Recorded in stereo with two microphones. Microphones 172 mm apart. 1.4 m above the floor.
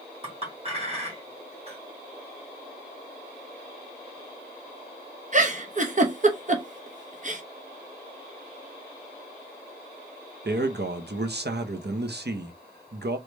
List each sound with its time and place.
0.2 s a clink: 35° right (ahead or behind), 1.9 m
5.3 s a giggle: 45° right (ahead or behind), 0.6 m
10.4 s a man speaking: 75° right (ahead or behind), 0.6 m